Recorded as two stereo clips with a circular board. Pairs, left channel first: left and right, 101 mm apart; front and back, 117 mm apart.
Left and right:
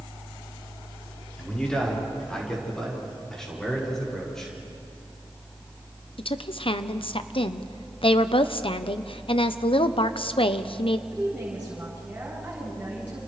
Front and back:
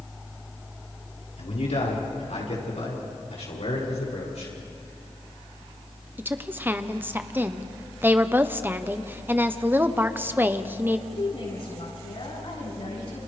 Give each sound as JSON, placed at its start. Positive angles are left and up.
{"t": 1.4, "sound": "a man speaking", "azimuth_deg": 10, "distance_m": 4.5}
{"t": 6.2, "sound": "a woman speaking", "azimuth_deg": 110, "distance_m": 0.8}
{"t": 11.1, "sound": "a woman speaking", "azimuth_deg": -10, "distance_m": 8.5}